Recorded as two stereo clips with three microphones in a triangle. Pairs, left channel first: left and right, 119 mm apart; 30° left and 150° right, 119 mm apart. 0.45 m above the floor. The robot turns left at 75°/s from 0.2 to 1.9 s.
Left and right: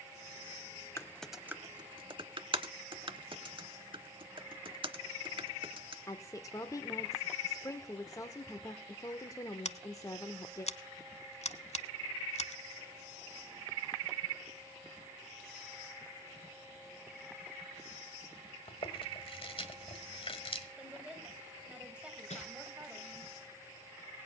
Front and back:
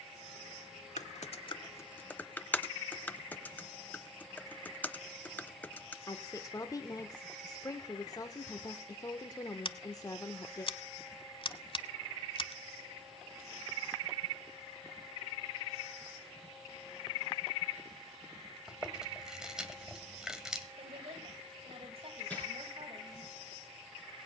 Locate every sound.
1.0 s typing on a keyboard: 25° left, 0.8 m; by 6.0 s 45° right, 0.8 m
6.1 s a woman speaking: 55° left, 1.0 m
9.7 s scissors: 70° left, 0.7 m
18.7 s chewing: 125° left, 1.6 m
20.8 s a woman speaking: 170° right, 3 m
22.3 s crumpling: 105° left, 6 m